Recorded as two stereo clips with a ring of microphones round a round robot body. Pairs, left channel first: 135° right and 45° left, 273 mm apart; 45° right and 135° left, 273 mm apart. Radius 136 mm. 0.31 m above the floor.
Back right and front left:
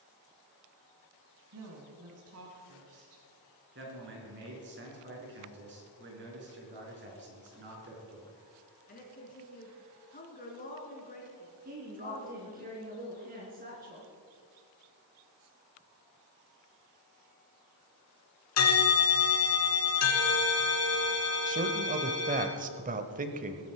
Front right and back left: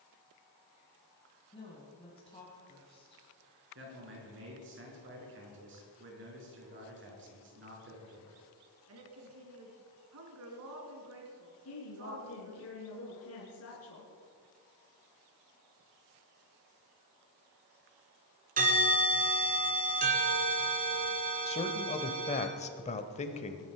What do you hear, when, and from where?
1.5 s a woman speaking: 20° left, 2.5 m
3.8 s a man speaking: 90° left, 4.5 m
8.9 s a woman speaking: 165° left, 3 m
11.7 s a woman speaking: 10° right, 3.5 m
18.6 s a bell: 165° right, 2 m
21.5 s a man speaking: 5° left, 1.1 m